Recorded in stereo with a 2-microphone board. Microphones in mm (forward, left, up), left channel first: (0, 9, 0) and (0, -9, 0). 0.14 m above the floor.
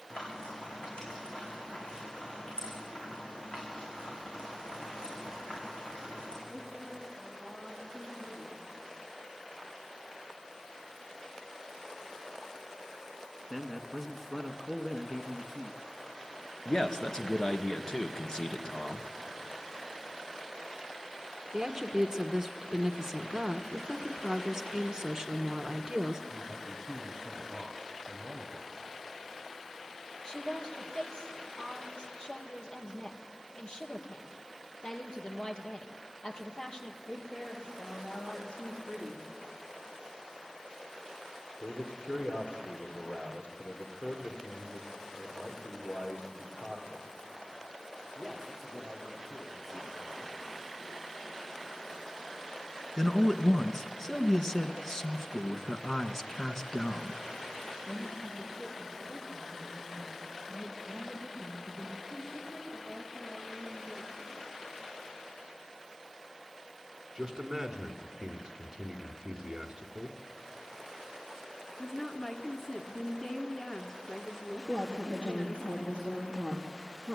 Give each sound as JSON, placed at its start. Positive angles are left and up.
{"t": 0.1, "sound": "frying", "side_deg": 85, "distance_m": 7.5}
{"t": 6.5, "sound": "a woman speaking", "side_deg": 40, "distance_m": 7.5}
{"t": 13.5, "sound": "a man speaking", "side_deg": 5, "distance_m": 1.1}
{"t": 16.6, "sound": "a man speaking", "side_deg": 40, "distance_m": 1.6}
{"t": 21.5, "sound": "a woman speaking", "side_deg": -25, "distance_m": 1.2}
{"t": 26.3, "sound": "a man speaking", "side_deg": 5, "distance_m": 3.5}
{"t": 30.2, "sound": "a woman speaking", "side_deg": 50, "distance_m": 3.5}
{"t": 37.1, "sound": "a woman speaking", "side_deg": 80, "distance_m": 6.5}
{"t": 41.6, "sound": "a man speaking", "side_deg": 65, "distance_m": 3.5}
{"t": 48.1, "sound": "a man speaking", "side_deg": 10, "distance_m": 8.5}
{"t": 53.0, "sound": "a man speaking", "side_deg": 30, "distance_m": 1.2}
{"t": 57.9, "sound": "a woman speaking", "side_deg": 45, "distance_m": 5.0}
{"t": 62.1, "sound": "a woman speaking", "side_deg": 10, "distance_m": 10.0}
{"t": 67.2, "sound": "a man speaking", "side_deg": -20, "distance_m": 1.6}
{"t": 71.8, "sound": "a woman speaking", "side_deg": 30, "distance_m": 1.6}
{"t": 74.7, "sound": "a woman speaking", "side_deg": 70, "distance_m": 3.0}